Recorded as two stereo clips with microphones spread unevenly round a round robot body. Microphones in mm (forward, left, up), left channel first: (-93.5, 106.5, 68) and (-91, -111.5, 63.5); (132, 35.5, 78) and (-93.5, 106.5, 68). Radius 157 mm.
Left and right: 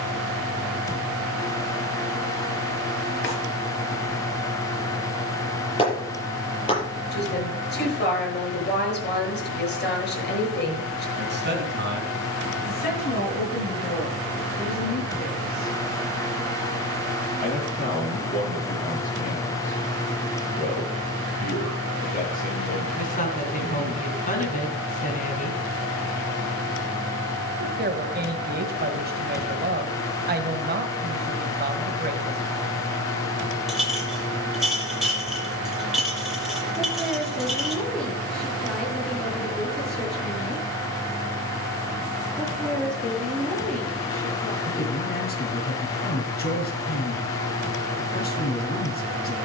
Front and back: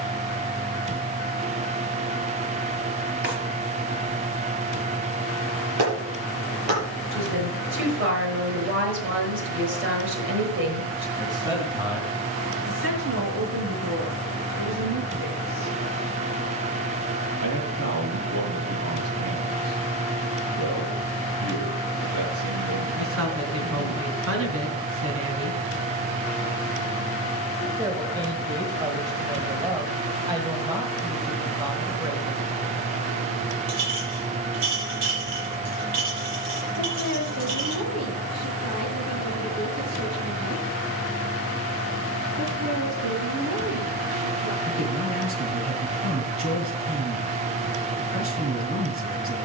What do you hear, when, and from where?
3.2 s a drawer: 120° left, 5 m
5.8 s a clap: 155° left, 7 m
7.1 s a woman speaking: 130° left, 7 m
11.2 s a man speaking: 125° right, 3.5 m
12.7 s a woman speaking: 135° left, 6.5 m
17.4 s a man speaking: 145° left, 8 m
23.0 s a woman speaking: 145° left, 3.5 m
27.6 s a woman speaking: 125° right, 2 m
33.7 s a clink: 175° right, 6 m
36.8 s a woman speaking: straight behind, 8.5 m
42.4 s a woman speaking: 175° left, 8 m
44.6 s a man speaking: 135° left, 5 m